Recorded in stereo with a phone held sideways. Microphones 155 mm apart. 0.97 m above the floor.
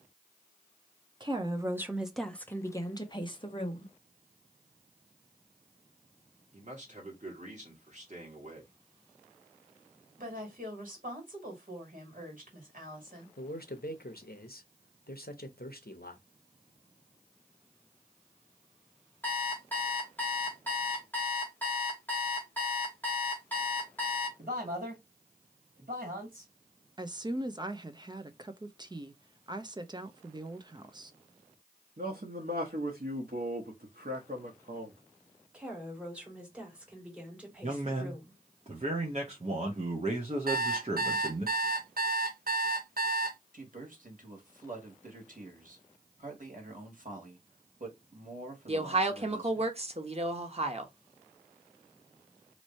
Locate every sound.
1.2 s a woman speaking: 30° right (ahead or behind), 0.7 m; by 3.9 s 40° left (ahead or behind), 1.1 m
6.5 s a man speaking: 50° right (ahead or behind), 1.8 m
10.2 s a woman speaking: 60° right (ahead or behind), 2 m
13.4 s a man speaking: 80° left, 0.8 m
19.2 s an alarm clock: 10° left (ahead or behind), 1.3 m
24.4 s a man speaking: 70° right (ahead or behind), 2 m
27.0 s a woman speaking: 25° right (ahead or behind), 0.5 m
32.0 s a man speaking: 80° right, 1.1 m
35.5 s a woman speaking: 5° right (ahead or behind), 2 m
37.6 s a man speaking: 45° right (ahead or behind), 1.0 m
40.5 s an alarm clock: 70° right (ahead or behind), 0.7 m
43.5 s a man speaking: 60° right (ahead or behind), 1.5 m
48.7 s a woman speaking: 40° right (ahead or behind), 1.0 m